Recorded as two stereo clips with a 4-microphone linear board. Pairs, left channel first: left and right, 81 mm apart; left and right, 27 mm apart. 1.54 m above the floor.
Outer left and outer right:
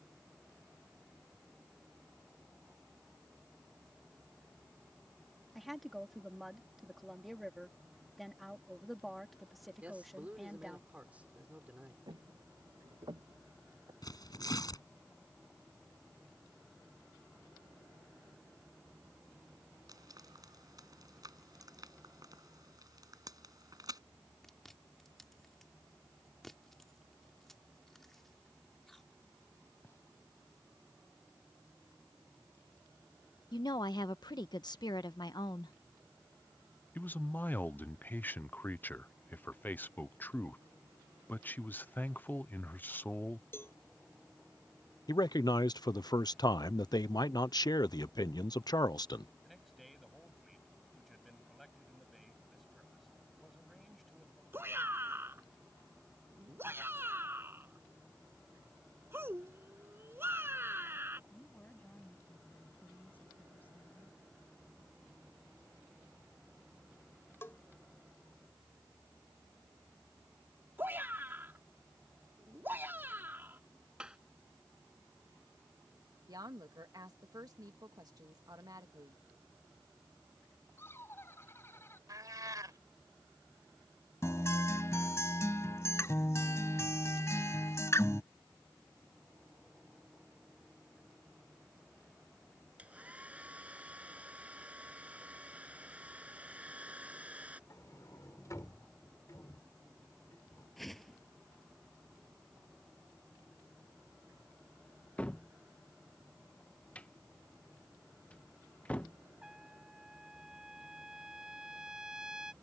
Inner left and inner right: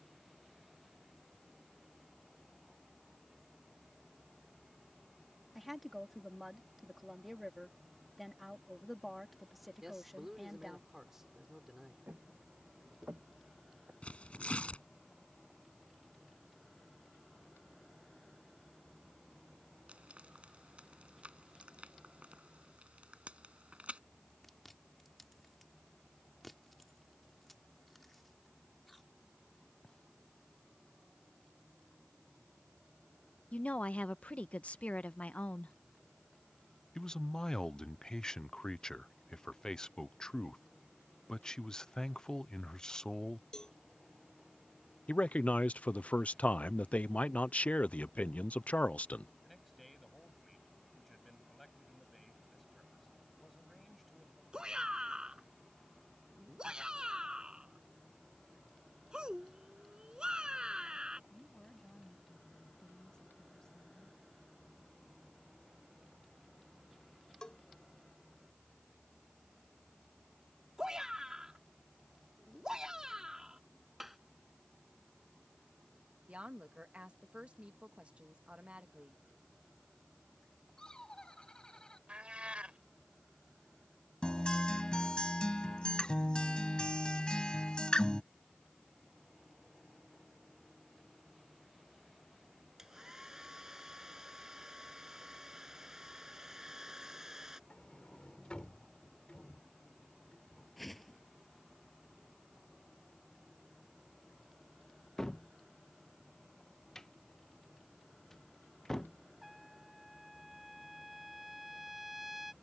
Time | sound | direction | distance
5.5 | a woman speaking | centre (ahead or behind) | ?
9.8 | a man speaking | 20° right (ahead or behind) | ?
12.1 | footsteps | 70° right (ahead or behind) | ?
14.0 | tearing paper | 60° left (ahead or behind) | ?
19.9 | frying | 55° right (ahead or behind) | ?
24.4 | chewing | 5° left (ahead or behind) | ?
29.8 | a gunshot | 35° left (ahead or behind) | ?
33.5 | a woman speaking | 70° left (ahead or behind) | ?
37.0 | a man speaking | 25° left (ahead or behind) | ?
43.5 | a cowbell | 30° left (ahead or behind) | ?
45.1 | a man speaking | 65° left (ahead or behind) | ?
49.4 | a man speaking | centre (ahead or behind) | ?
54.5 | a shout | 30° right (ahead or behind) | ?
61.3 | a woman speaking | 25° left (ahead or behind) | ?
67.4 | a bell | 35° left (ahead or behind) | ?
70.8 | a shout | 30° right (ahead or behind) | ?
74.0 | tapping | 10° right (ahead or behind) | ?
76.3 | a woman speaking | 60° right (ahead or behind) | ?
80.8 | laughter | 35° left (ahead or behind) | ?
82.1 | a cat meowing | 55° right (ahead or behind) | ?
84.2 | a guitar | 40° left (ahead or behind) | ?
92.8 | a hair dryer | 20° right (ahead or behind) | ?
97.7 | a sliding door | 45° left (ahead or behind) | ?
100.8 | a whoosh | centre (ahead or behind) | ?
105.2 | a cupboard door | 20° left (ahead or behind) | ?
109.4 | a trumpet | 10° right (ahead or behind) | ?